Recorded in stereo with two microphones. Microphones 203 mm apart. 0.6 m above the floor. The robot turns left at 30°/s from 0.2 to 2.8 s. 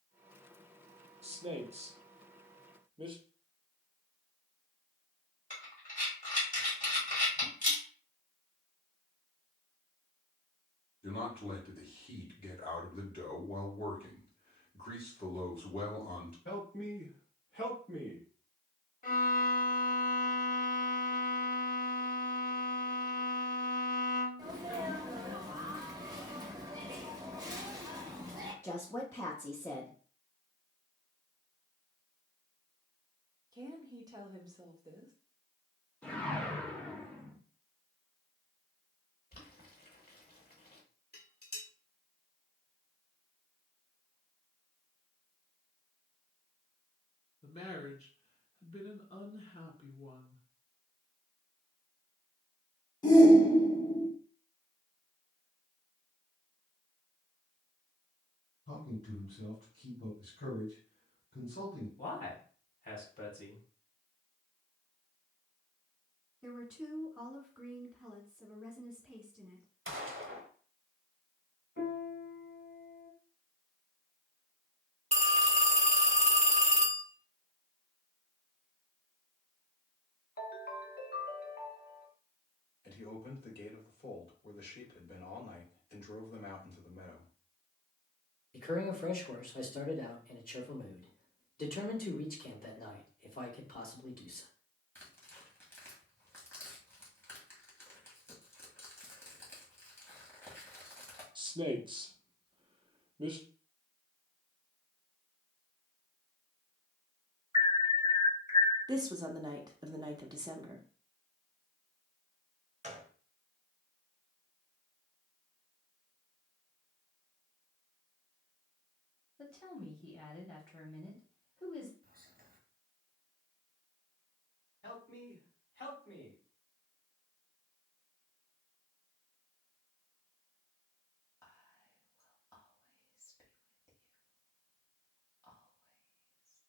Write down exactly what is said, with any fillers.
Snakes. Mich- Do not let the heat get out of the dough while working. Grease the loaves well on... Help me! Help me! Just what Patsy said. Can he tell himself this? The marriage had been an unhappy one. Talking to himself to keep up his courage, consulting. Why? Asked Betsy. There were two olive green pellets of a resinous paste in it. And he opened the gate of the fold where the sheep had been all night and drove them out into the meadow. Incurring a fresh horse, I started out in a cheerful mood, determined to reach camp that night if I could possibly do so. Snakes. Miss... This was on the night of the ninth of December. But tell me, he added after a minute, who is... Help me! Help me! I will always be with you. Always.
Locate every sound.
1.2 s a man speaking: 30° right (ahead or behind), 0.6 m; by 3.2 s 25° right (ahead or behind), 0.6 m
5.5 s breathing: 40° left (ahead or behind), 1.7 m
11.0 s a man speaking: 45° left (ahead or behind), 2.5 m
16.4 s a man speaking: 70° left (ahead or behind), 2.0 m
19.0 s a violin: 45° left (ahead or behind), 0.5 m
24.4 s a sneeze: 20° right (ahead or behind), 1.1 m
28.6 s a woman speaking: 10° left (ahead or behind), 0.7 m
33.5 s a woman speaking: 20° right (ahead or behind), 0.8 m
36.0 s a whoosh: 5° left (ahead or behind), 0.7 m
39.3 s boiling: 50° left (ahead or behind), 1.2 m
41.1 s dishes clattering: 55° left (ahead or behind), 1.3 m
47.4 s a woman speaking: 35° left (ahead or behind), 1.4 m
53.0 s a shout: 20° left (ahead or behind), 1.0 m
58.7 s a man speaking: 50° left (ahead or behind), 2.5 m
62.0 s a man speaking: 45° left (ahead or behind), 1.8 m
66.4 s a woman speaking: 5° right (ahead or behind), 1.6 m
69.8 s a gunshot: 85° right, 0.8 m
71.8 s a piano: 60° left (ahead or behind), 1.5 m
75.1 s a phone ringing: 35° right (ahead or behind), 0.7 m
80.4 s a ringtone: 55° left (ahead or behind), 0.7 m
82.8 s a man speaking: 55° left (ahead or behind), 2.0 m
88.5 s a man speaking: 45° left (ahead or behind), 1.6 m
95.0 s tearing paper: 10° left (ahead or behind), 1.3 m
101.3 s a man speaking: 25° right (ahead or behind), 0.6 m
107.5 s an alarm: 35° left (ahead or behind), 1.4 m
108.9 s a woman speaking: 20° right (ahead or behind), 0.6 m
112.8 s a gunshot: 35° right (ahead or behind), 0.6 m
119.4 s a woman speaking: 25° left (ahead or behind), 1.0 m
122.0 s whispering: 45° right (ahead or behind), 0.9 m
124.8 s a man speaking: 70° left (ahead or behind), 2.5 m
131.4 s whispering: 15° left (ahead or behind), 1.3 m